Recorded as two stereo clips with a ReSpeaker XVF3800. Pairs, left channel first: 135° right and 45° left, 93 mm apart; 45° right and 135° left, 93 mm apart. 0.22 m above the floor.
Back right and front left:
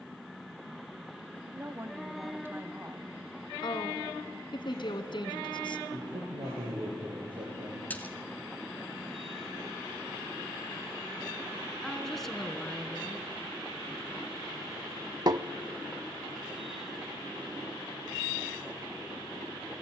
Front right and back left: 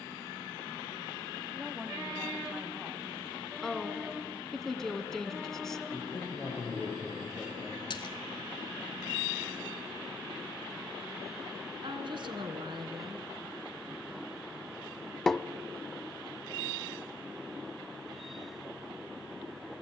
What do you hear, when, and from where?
1.5 s a woman speaking: 60° left, 1.0 m
3.6 s a woman speaking: 130° right, 2 m
5.9 s a man speaking: 20° left, 6.5 m
7.9 s a splash: 65° right, 1.9 m
11.8 s a woman speaking: 140° left, 2.5 m
15.3 s tapping: 40° left, 0.6 m